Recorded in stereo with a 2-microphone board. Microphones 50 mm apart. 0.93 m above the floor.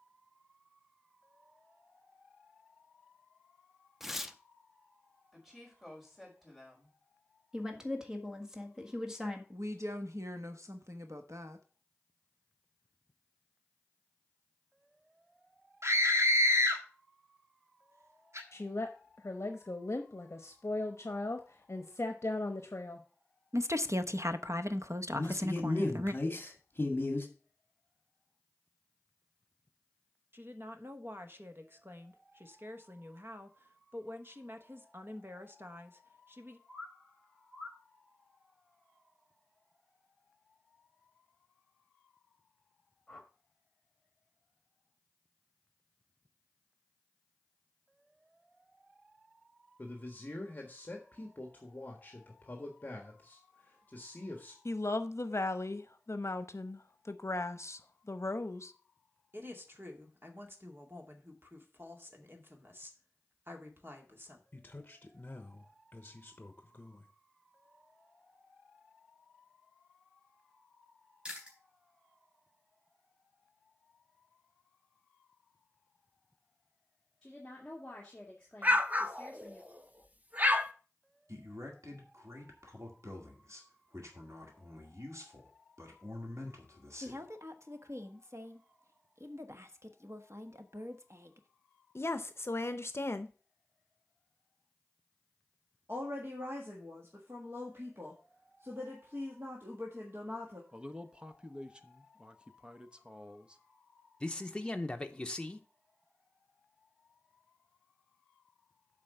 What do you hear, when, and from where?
4.0 s tearing paper: 5° right (ahead or behind), 0.6 m
5.3 s a woman speaking: 5° right (ahead or behind), 5 m
7.5 s a woman speaking: 15° right (ahead or behind), 1.7 m
9.5 s a woman speaking: 75° right (ahead or behind), 0.9 m
15.8 s a scream: 60° right (ahead or behind), 1.6 m
18.5 s a woman speaking: 60° left (ahead or behind), 0.9 m
23.5 s a woman speaking: 70° right (ahead or behind), 0.7 m
25.1 s a man speaking: 40° left (ahead or behind), 2 m
30.3 s a woman speaking: 50° right (ahead or behind), 1.1 m
36.7 s a bird: 10° right (ahead or behind), 1.1 m
43.1 s a whoosh: 5° left (ahead or behind), 1.4 m
49.8 s a man speaking: 35° left (ahead or behind), 1.4 m
54.6 s a woman speaking: 65° left (ahead or behind), 0.8 m
59.3 s a woman speaking: 50° right (ahead or behind), 2 m
64.5 s a man speaking: 30° left (ahead or behind), 1.0 m
71.2 s chewing: 20° right (ahead or behind), 3.5 m
77.2 s a woman speaking: 20° left (ahead or behind), 1.9 m
78.6 s an explosion: 30° right (ahead or behind), 0.7 m
81.3 s a man speaking: 75° right (ahead or behind), 2 m
86.9 s a woman speaking: 65° right (ahead or behind), 1.1 m
92.0 s a woman speaking: 55° left (ahead or behind), 0.6 m
95.9 s a woman speaking: 55° right (ahead or behind), 1.8 m
100.7 s a man speaking: 20° right (ahead or behind), 0.9 m
104.2 s a man speaking: 20° left (ahead or behind), 0.7 m